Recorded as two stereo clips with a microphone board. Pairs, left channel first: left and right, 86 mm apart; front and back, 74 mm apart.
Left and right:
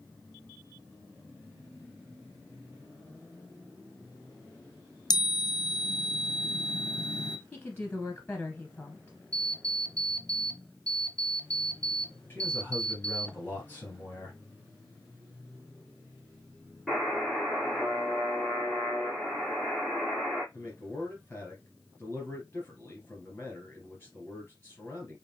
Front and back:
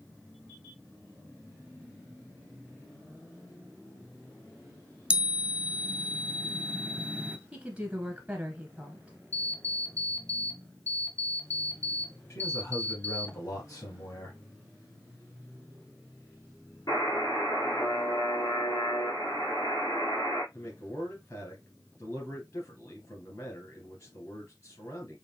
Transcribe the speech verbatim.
He could do the work better, he thought. She has a husband round the lot somewhere. To make a word emphatic, deliver it differently from the manner in which the words surrounding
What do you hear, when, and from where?
5.1 s a chime: 110° left, 0.7 m
7.5 s a woman speaking: 135° left, 1.1 m
9.3 s an alarm clock: 25° left, 0.6 m
12.3 s a man speaking: 30° left, 3 m
16.9 s a buzzer: straight ahead, 2.5 m
20.5 s a man speaking: 30° left, 2.5 m